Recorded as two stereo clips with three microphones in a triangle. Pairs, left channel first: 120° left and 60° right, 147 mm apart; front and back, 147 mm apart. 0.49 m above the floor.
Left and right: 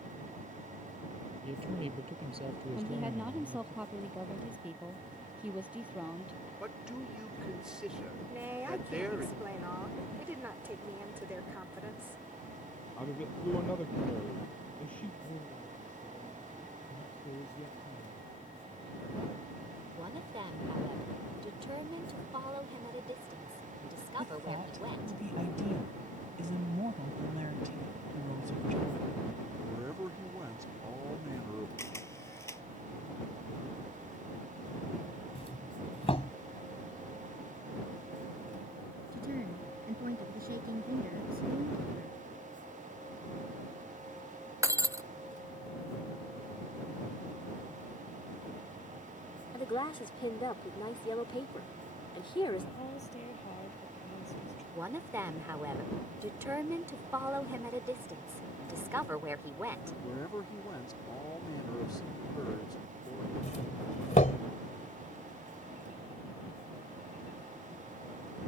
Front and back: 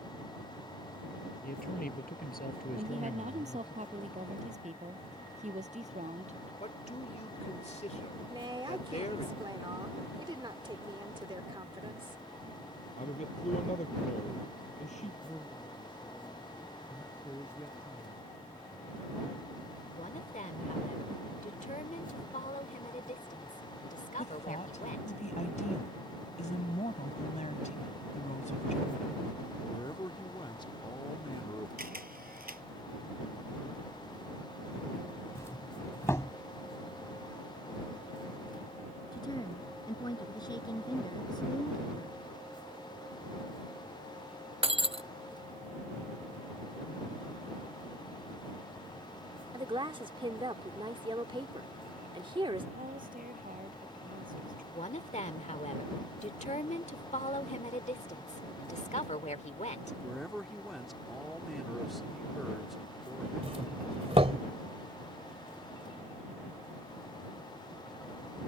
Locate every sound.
1.4 s a man speaking: 10° right
2.7 s a woman speaking: 140° right
6.6 s a man speaking: 25° left
8.3 s a woman speaking: 130° right
13.0 s a man speaking: 40° left
15.2 s a man speaking: 75° left
20.0 s a woman speaking: 15° right
24.2 s a woman speaking: 35° right
29.7 s a man speaking: 10° right
31.8 s a camera shutter: 170° right
35.4 s a doorbell: 70° left
39.1 s a woman speaking: 60° right
44.6 s breaking glass: 130° right
49.5 s a woman speaking: 150° left
52.8 s a woman speaking: 160° left
54.8 s a woman speaking: 10° left
60.0 s a man speaking: 90° left
63.4 s a doorbell: 140° left